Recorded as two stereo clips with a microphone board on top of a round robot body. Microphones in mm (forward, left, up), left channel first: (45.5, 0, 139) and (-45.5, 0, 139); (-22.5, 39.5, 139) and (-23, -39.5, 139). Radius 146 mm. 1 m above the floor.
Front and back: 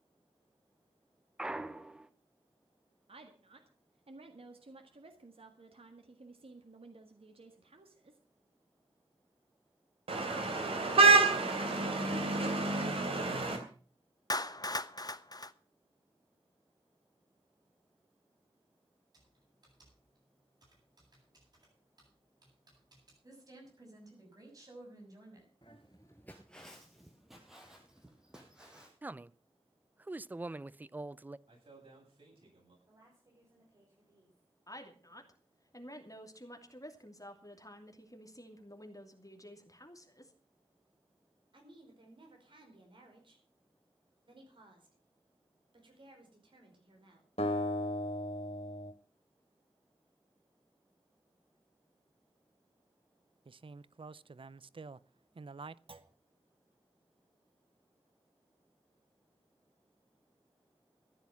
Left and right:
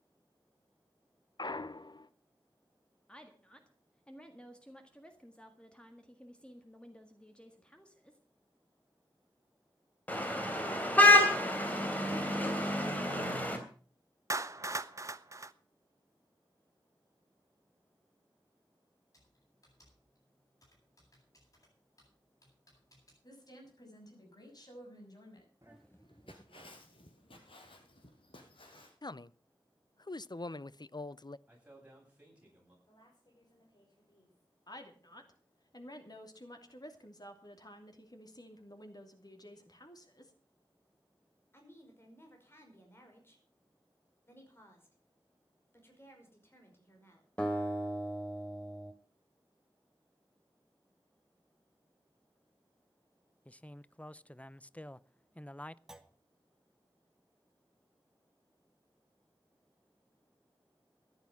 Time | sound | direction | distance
1.4 | a clunk | 100° left | 1.0 m
3.1 | a woman speaking | 170° left | 1.8 m
10.1 | a car horn | 160° left | 3 m
14.3 | a clap | 45° right | 0.9 m
19.1 | typing on a keyboard | 135° left | 9 m
23.2 | a woman speaking | 130° left | 6.5 m
25.6 | footsteps | 30° right | 1.0 m
29.0 | a man speaking | 110° left | 0.6 m
31.5 | a man speaking | 165° right | 9.5 m
32.9 | a woman speaking | 125° left | 5 m
34.7 | a woman speaking | 50° left | 3 m
41.5 | a woman speaking | 150° left | 5 m
47.4 | a guitar | 10° left | 1.0 m
53.5 | a man speaking | 165° left | 0.6 m
55.9 | a clunk | 175° right | 1.4 m